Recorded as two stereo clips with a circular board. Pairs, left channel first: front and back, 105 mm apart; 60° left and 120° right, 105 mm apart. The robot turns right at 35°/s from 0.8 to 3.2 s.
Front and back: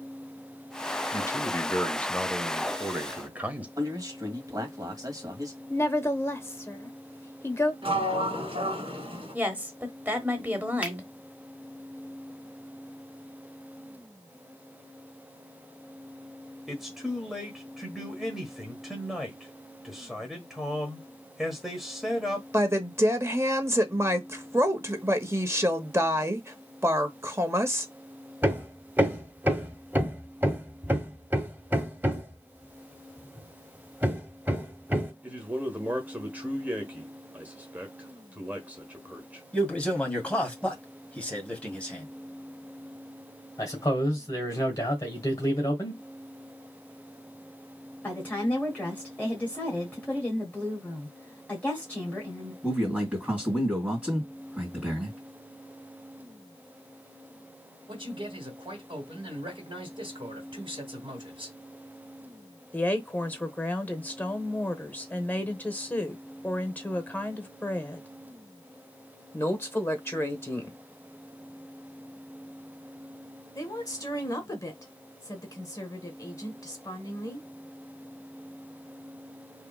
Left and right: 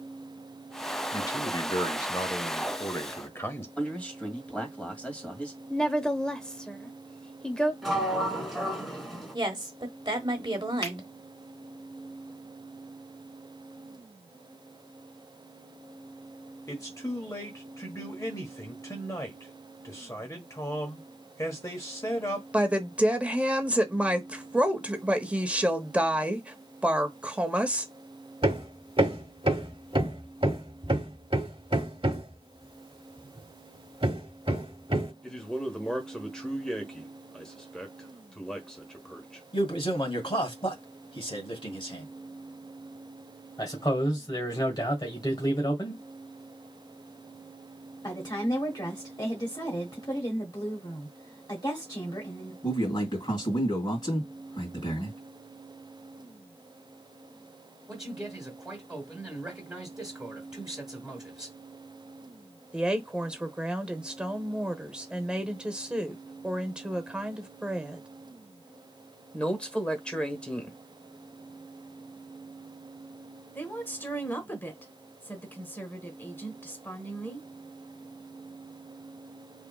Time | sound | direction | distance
1.1 | a man speaking | 40° left | 1.1 m
3.8 | a man speaking | 135° left | 1.8 m
5.7 | a woman speaking | 15° right | 0.8 m
7.8 | a sliding door | 150° left | 1.9 m
9.3 | a woman speaking | 110° right | 1.1 m
10.8 | a finger snap | 105° left | 1.6 m
16.7 | a man speaking | 95° left | 1.3 m
22.5 | a woman speaking | straight behind | 0.9 m
28.4 | hammering | 110° right | 1.0 m
35.2 | a man speaking | 135° left | 1.1 m
39.5 | a man speaking | 75° left | 1.8 m
43.6 | a man speaking | 40° left | 1.7 m
48.0 | a woman speaking | 70° left | 1.7 m
52.6 | a man speaking | 105° left | 2.5 m
57.9 | a man speaking | 155° left | 2 m
62.7 | a woman speaking | 50° right | 0.9 m
69.3 | a man speaking | 5° right | 1.1 m
73.5 | a woman speaking | 5° left | 1.4 m